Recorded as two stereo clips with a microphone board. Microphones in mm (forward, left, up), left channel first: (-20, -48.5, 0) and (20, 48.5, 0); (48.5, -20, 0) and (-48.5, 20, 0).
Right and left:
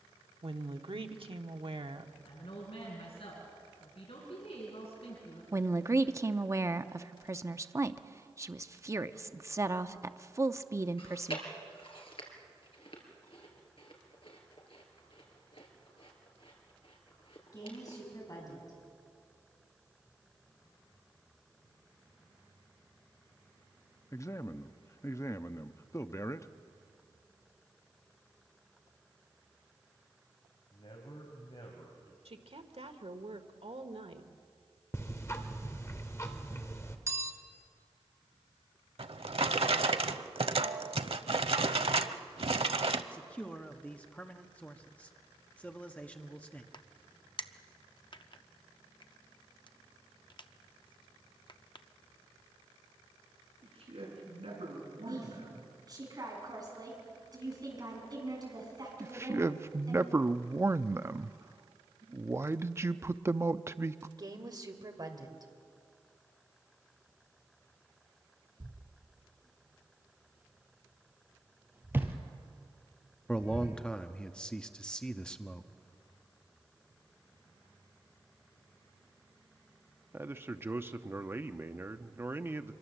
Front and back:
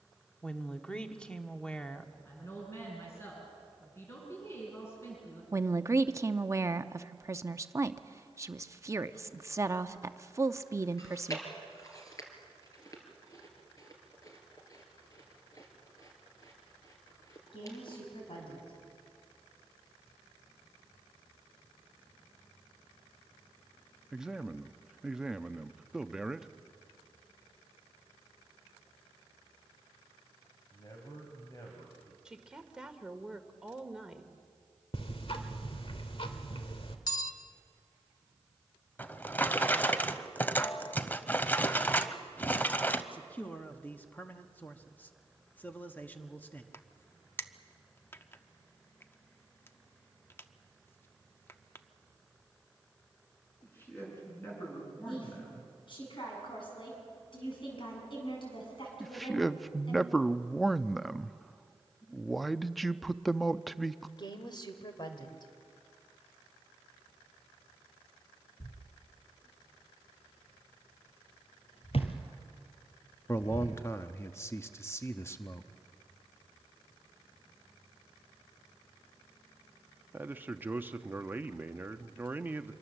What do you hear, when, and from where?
0.4 s a woman speaking: 55° left, 1.3 m
2.3 s a woman speaking: 90° right, 6 m
5.5 s a woman speaking: 110° left, 0.7 m
11.0 s chewing: 80° right, 3.5 m
17.5 s a woman speaking: 60° right, 5 m
24.1 s a man speaking: 125° right, 0.6 m
30.7 s a man speaking: 75° right, 3.5 m
32.2 s a woman speaking: 75° left, 1.7 m
34.9 s ticking: 50° right, 1.6 m
37.1 s a bell: 10° left, 1.6 m
39.0 s a drawer: 50° left, 0.9 m
43.1 s a man speaking: 60° right, 1.2 m
46.7 s a crack: 85° right, 0.7 m
53.6 s a man speaking: 45° left, 9 m
55.1 s a woman speaking: 15° left, 7.5 m
59.0 s a man speaking: 65° left, 0.5 m
64.2 s a woman speaking: 20° left, 2.5 m
68.6 s a thud: straight ahead, 2 m
73.3 s a man speaking: 40° right, 0.8 m
80.1 s a man speaking: 105° left, 0.8 m